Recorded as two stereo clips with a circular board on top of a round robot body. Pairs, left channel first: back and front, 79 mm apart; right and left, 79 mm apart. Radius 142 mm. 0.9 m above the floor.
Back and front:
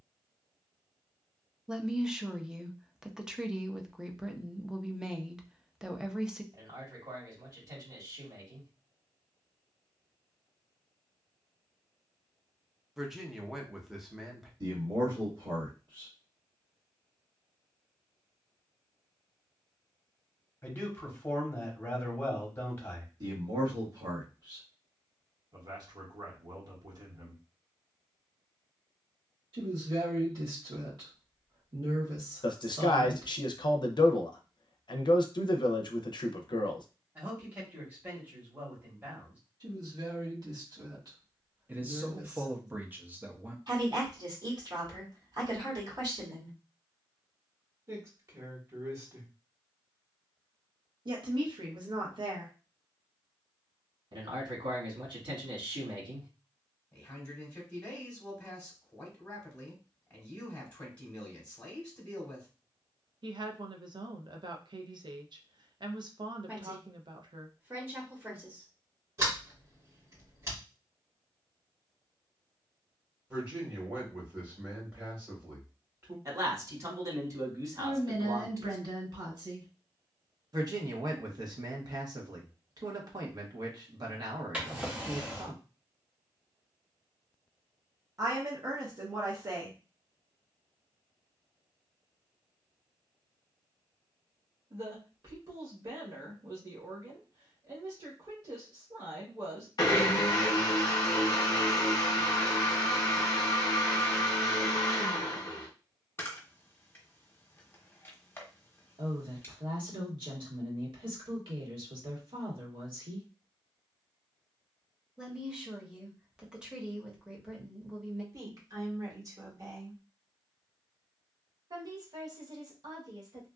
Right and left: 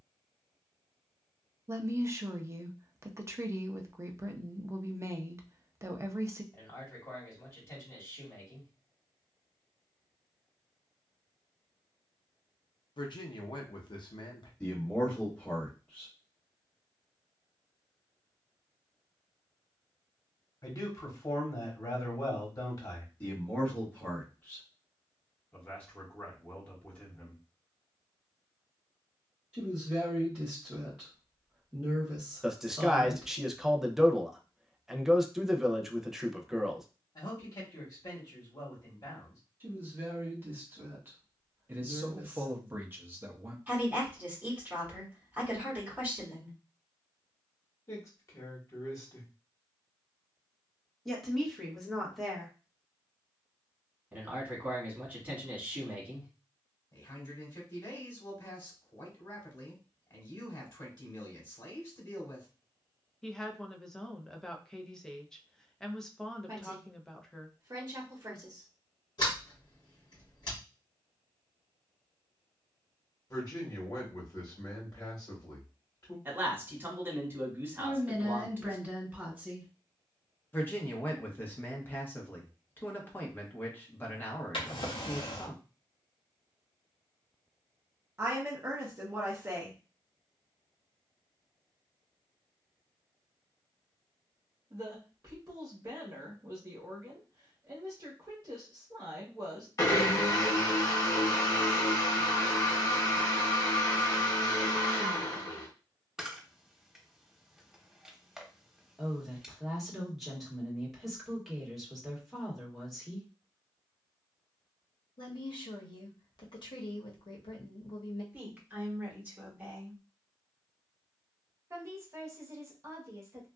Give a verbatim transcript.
Let me assure you that the treaty with Great Britain will be made, though every sig- An art requiring as much attention as shoemaking. Virginia went with this man. The immortal parts. I do perform that rather well, don't I? The immortal parts. A vast regret welled up within him. She was very distraught, nervous. Thus disguised, silent. She is called the Dodola, and goes through the village with a troop of girls. I hope you kept your expenditures well within bounds. She was very distraught. It is nervous. So full of breaches that one... Having acted as eavesdropper, I could hardly question them. It's characteristic. Yet Dmitri was not there. In an art requiring as much attention as shoemaking. A hundred and fifty days will pass quite rapidly, and you have twenty million slaves to deal with. He had one of his own about Katie's age, and was fond of twenty. Talking about her. Friend Chapel Francis. Virginia went with this man passively. At last, he tumbled him into a goose house that belonged and to Brenda and Potsy. Virginia went with this man passively to an appointment which, but an hour ago, he had come. I am in earnest in what I say. The People's Banner was the organ, and Mister Quintus Slide was... Oh, that placid old gentleman in the Episcopal gaiters was their father, was he? Let me assure you that the treaty with Great Britain will be made. Speak, I am ready to obey. From these verses it is obvious that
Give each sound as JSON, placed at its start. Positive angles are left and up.
{"t": 1.7, "sound": "a woman speaking", "azimuth_deg": 75, "distance_m": 0.6}
{"t": 6.5, "sound": "a man speaking", "azimuth_deg": -40, "distance_m": 1.8}
{"t": 13.0, "sound": "a man speaking", "azimuth_deg": -85, "distance_m": 0.8}
{"t": 14.6, "sound": "a man speaking", "azimuth_deg": -20, "distance_m": 1.5}
{"t": 20.6, "sound": "a man speaking", "azimuth_deg": -125, "distance_m": 1.2}
{"t": 23.2, "sound": "a man speaking", "azimuth_deg": -25, "distance_m": 1.4}
{"t": 25.5, "sound": "a man speaking", "azimuth_deg": -20, "distance_m": 1.5}
{"t": 29.5, "sound": "a woman speaking", "azimuth_deg": 15, "distance_m": 1.0}
{"t": 32.4, "sound": "a man speaking", "azimuth_deg": 175, "distance_m": 0.6}
{"t": 37.1, "sound": "a man speaking", "azimuth_deg": -65, "distance_m": 1.3}
{"t": 39.6, "sound": "a woman speaking", "azimuth_deg": 30, "distance_m": 1.4}
{"t": 41.7, "sound": "a man speaking", "azimuth_deg": 50, "distance_m": 0.7}
{"t": 43.7, "sound": "a woman speaking", "azimuth_deg": 20, "distance_m": 1.7}
{"t": 47.9, "sound": "a man speaking", "azimuth_deg": -45, "distance_m": 1.4}
{"t": 51.0, "sound": "a woman speaking", "azimuth_deg": 0, "distance_m": 1.0}
{"t": 54.1, "sound": "a man speaking", "azimuth_deg": 15, "distance_m": 1.8}
{"t": 56.9, "sound": "a man speaking", "azimuth_deg": -110, "distance_m": 1.3}
{"t": 63.2, "sound": "a woman speaking", "azimuth_deg": -10, "distance_m": 0.6}
{"t": 66.5, "sound": "a woman speaking", "azimuth_deg": 50, "distance_m": 1.1}
{"t": 69.2, "sound": "a sliding door", "azimuth_deg": -50, "distance_m": 1.6}
{"t": 73.3, "sound": "a man speaking", "azimuth_deg": -50, "distance_m": 1.4}
{"t": 76.2, "sound": "a man speaking", "azimuth_deg": 30, "distance_m": 1.5}
{"t": 77.8, "sound": "a woman speaking", "azimuth_deg": 15, "distance_m": 1.9}
{"t": 80.5, "sound": "a man speaking", "azimuth_deg": -30, "distance_m": 1.0}
{"t": 84.5, "sound": "a drawer", "azimuth_deg": -75, "distance_m": 0.7}
{"t": 88.2, "sound": "a woman speaking", "azimuth_deg": 40, "distance_m": 0.8}
{"t": 94.7, "sound": "a woman speaking", "azimuth_deg": 35, "distance_m": 1.1}
{"t": 99.8, "sound": "a blender", "azimuth_deg": -140, "distance_m": 0.8}
{"t": 106.2, "sound": "a camera shutter", "azimuth_deg": 170, "distance_m": 1.0}
{"t": 109.0, "sound": "a woman speaking", "azimuth_deg": 0, "distance_m": 1.4}
{"t": 115.2, "sound": "a woman speaking", "azimuth_deg": -80, "distance_m": 1.0}
{"t": 118.3, "sound": "a woman speaking", "azimuth_deg": 25, "distance_m": 1.2}
{"t": 121.7, "sound": "a woman speaking", "azimuth_deg": 35, "distance_m": 1.0}